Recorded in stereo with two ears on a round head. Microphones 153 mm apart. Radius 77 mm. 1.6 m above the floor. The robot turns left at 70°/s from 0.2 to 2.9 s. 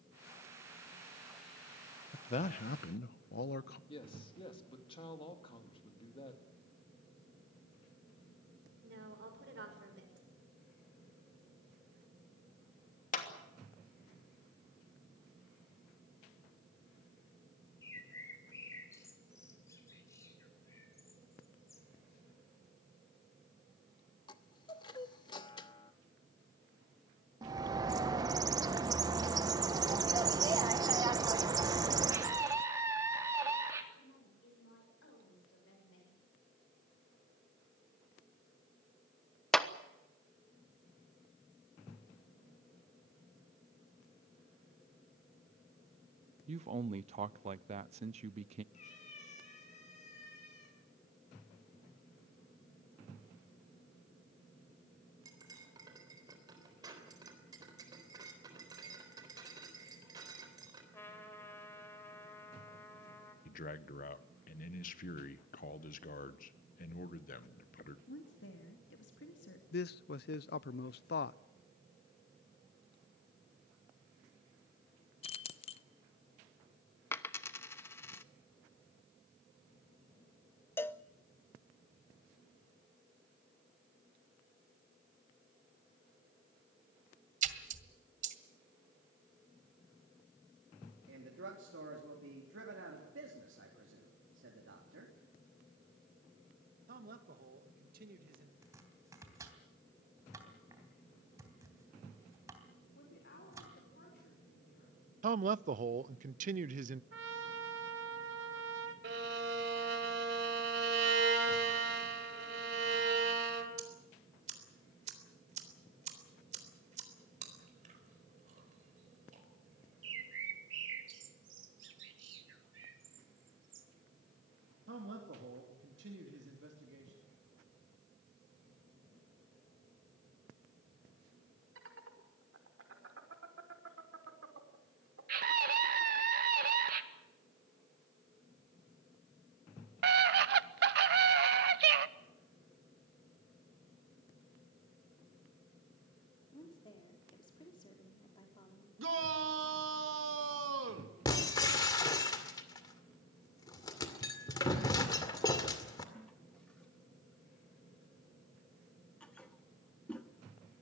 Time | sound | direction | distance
2.1 | a man speaking | 150° left | 0.8 m
3.9 | a man speaking | 30° left (ahead or behind) | 2.5 m
8.8 | a woman speaking | 75° right (ahead or behind) | 6 m
13.1 | a clap | 50° left (ahead or behind) | 3 m
17.8 | a bird | 20° left (ahead or behind) | 3.5 m
24.3 | a chime | 25° left (ahead or behind) | 1.1 m
27.4 | a bird | 20° right (ahead or behind) | 0.8 m
32.1 | a scream | 15° right (ahead or behind) | 3 m
33.9 | a woman speaking | 90° left | 7.5 m
39.5 | a clap | 5° left (ahead or behind) | 1.2 m
46.5 | a man speaking | 40° right (ahead or behind) | 0.5 m
48.7 | a cat meowing | 45° left (ahead or behind) | 7.5 m
55.2 | cutlery clinking | 25° right (ahead or behind) | 4 m
60.9 | a trumpet | 15° left (ahead or behind) | 3.5 m
63.5 | a man speaking | 50° left (ahead or behind) | 1.1 m
68.1 | a woman speaking | 80° left | 2.5 m
69.7 | a man speaking | 60° left (ahead or behind) | 0.5 m
75.2 | keys jangling | 35° left (ahead or behind) | 0.8 m
77.1 | a dropped coin | 15° left (ahead or behind) | 0.9 m
80.8 | a cowbell | 15° left (ahead or behind) | 0.6 m
87.4 | a splash | 45° right (ahead or behind) | 2 m
91.1 | a man speaking | 80° right | 4 m
96.9 | a man speaking | 55° right (ahead or behind) | 2.5 m
98.6 | chopping | 20° right (ahead or behind) | 3 m
103.0 | a woman speaking | 65° left (ahead or behind) | 4.5 m
105.2 | a man speaking | 45° right (ahead or behind) | 0.5 m
107.1 | a trumpet | 80° right | 2.5 m
109.0 | a violin | 70° right (ahead or behind) | 3 m
113.8 | ticking | 45° right (ahead or behind) | 3.5 m
117.4 | chewing | 45° right (ahead or behind) | 4.5 m
120.0 | a bird | 75° right (ahead or behind) | 2 m
124.9 | a man speaking | 75° right (ahead or behind) | 3 m
131.8 | laughter | 85° right | 5 m
135.3 | a scream | 55° right (ahead or behind) | 2 m
140.0 | a scream | 65° right (ahead or behind) | 0.8 m
146.5 | a woman speaking | 25° left (ahead or behind) | 4.5 m
149.0 | a shout | 90° right | 2.5 m
151.2 | breaking glass | 20° left (ahead or behind) | 2 m
156.2 | a toilet flushing | 5° left (ahead or behind) | 1.5 m